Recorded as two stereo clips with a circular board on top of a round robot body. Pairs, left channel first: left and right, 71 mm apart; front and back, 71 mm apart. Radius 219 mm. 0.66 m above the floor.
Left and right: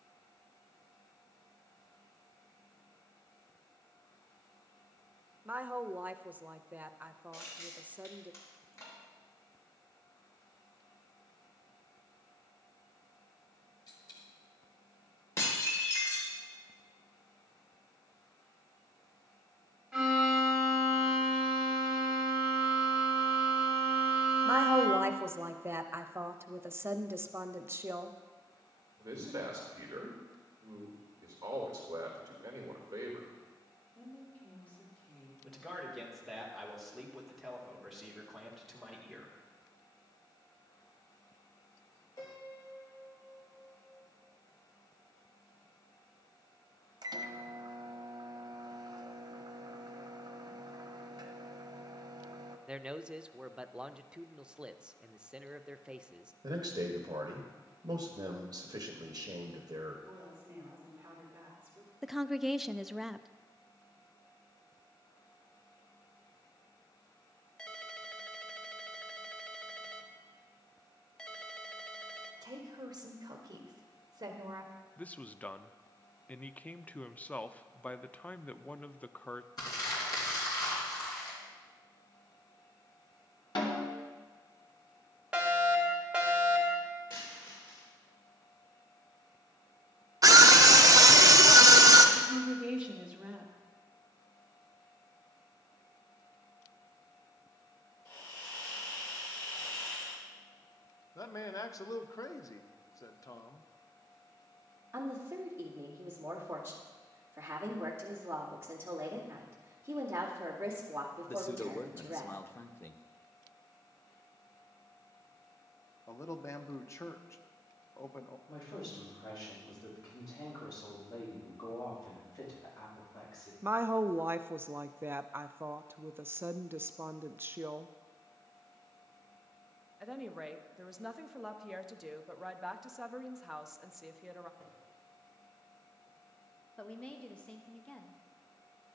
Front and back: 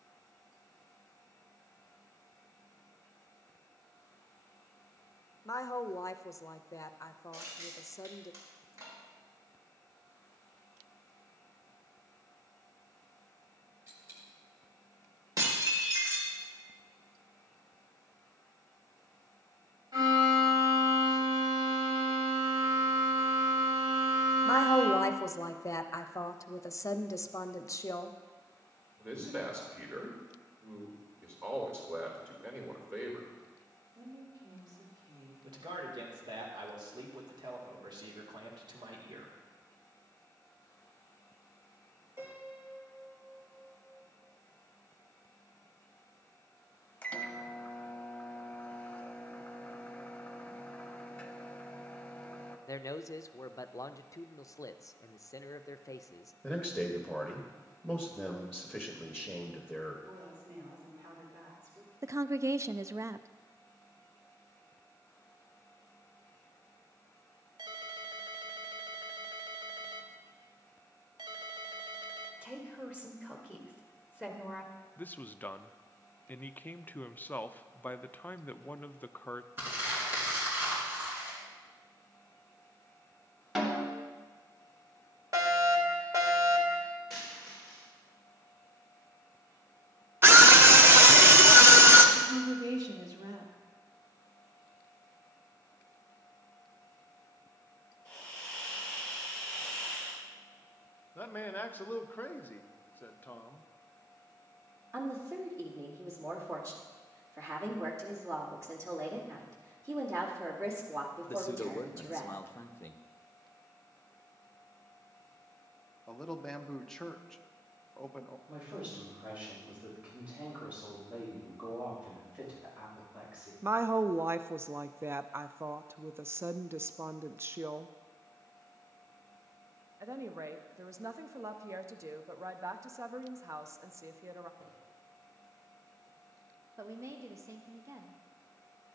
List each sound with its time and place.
5.5 s a woman speaking: 25° right, 0.6 m
7.3 s crushing: 140° left, 3 m
13.9 s a dropped coin: 125° left, 1.2 m
15.4 s dishes clattering: 140° left, 2 m
19.9 s a violin: 170° right, 2.5 m
24.4 s a woman speaking: 35° right, 0.7 m
29.0 s a man speaking: 130° right, 3.5 m
34.0 s a woman speaking: 160° left, 3 m
35.4 s a man speaking: straight behind, 2 m
42.2 s a piano: 125° left, 2.5 m
47.0 s a microwave: 70° right, 0.9 m
52.7 s a man speaking: 15° right, 0.6 m
56.4 s a man speaking: 95° right, 1.2 m
60.0 s a woman speaking: 155° right, 5 m
62.0 s a woman speaking: 175° right, 0.6 m
67.6 s a ringtone: 175° left, 0.6 m
72.4 s a woman speaking: 105° right, 1.2 m
75.0 s a man speaking: 40° left, 0.6 m
79.6 s crumpling: 120° left, 3 m
83.5 s a snare drum: 95° left, 2.0 m
85.3 s a fire alarm: 160° right, 2.5 m
87.1 s a dropped coin: 85° left, 5.5 m
90.2 s a scream: 125° right, 1.2 m
92.2 s a woman speaking: 165° right, 1.8 m
98.0 s a hiss: 75° left, 3 m
101.2 s a man speaking: 60° left, 0.9 m
104.9 s a woman speaking: 145° right, 2.5 m
111.3 s a man speaking: 45° left, 0.9 m
116.1 s a man speaking: 80° left, 1.0 m
118.5 s a woman speaking: 115° left, 5 m
123.6 s a woman speaking: 135° right, 0.5 m
130.0 s a woman speaking: 175° right, 0.9 m
134.6 s footsteps: 170° left, 3.5 m
136.8 s a woman speaking: 160° left, 1.0 m